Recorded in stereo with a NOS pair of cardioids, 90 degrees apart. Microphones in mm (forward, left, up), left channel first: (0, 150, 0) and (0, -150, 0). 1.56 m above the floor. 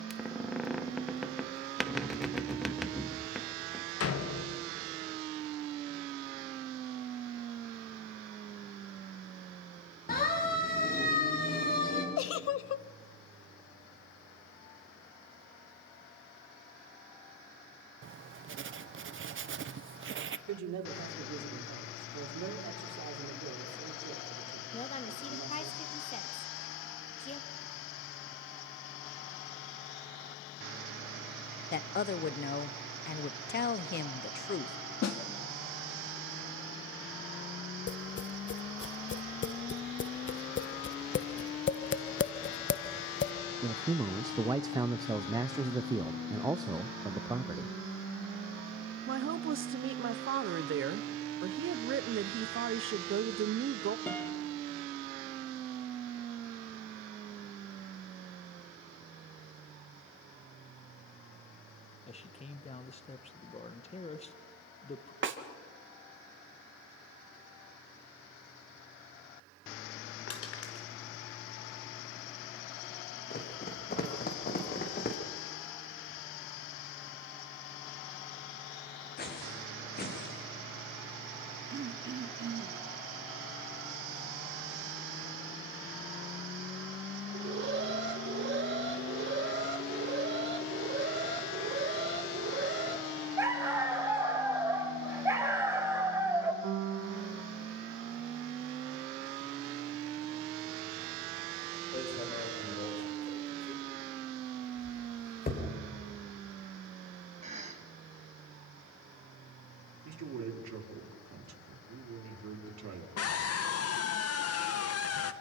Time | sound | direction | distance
0.1 | a squeak | straight ahead | 1.6 m
4.0 | a door slam | 50° left | 1.5 m
10.1 | a siren | 30° left | 5.5 m
12.2 | a giggle | 50° left | 0.5 m
18.0 | writing | 40° right | 0.9 m
20.5 | a man speaking | 70° right | 4 m
24.7 | a woman speaking | 25° left | 1.7 m
31.7 | a woman speaking | 35° left | 0.9 m
35.0 | a snare drum | 60° left | 2 m
37.9 | tapping | 40° left | 1.2 m
43.6 | a man speaking | 15° right | 0.6 m
49.1 | a woman speaking | 45° right | 0.8 m
54.1 | a guitar | 5° left | 3.5 m
62.1 | a man speaking | 20° left | 1.3 m
65.2 | a snare drum | 40° right | 2 m
70.3 | crushing | 50° left | 4 m
73.3 | running footsteps | 30° left | 5 m
79.2 | footsteps | 35° left | 6.5 m
81.7 | throat clearing | 35° right | 1.2 m
87.3 | an alarm | 40° right | 2.5 m
93.4 | a dog barking | 10° right | 3.5 m
96.6 | a piano | 55° right | 0.6 m
101.9 | hammering | 30° left | 6.5 m
107.4 | a cough | 25° right | 4 m
110.0 | a man speaking | 65° right | 4.5 m
113.2 | a scream | 55° left | 1.9 m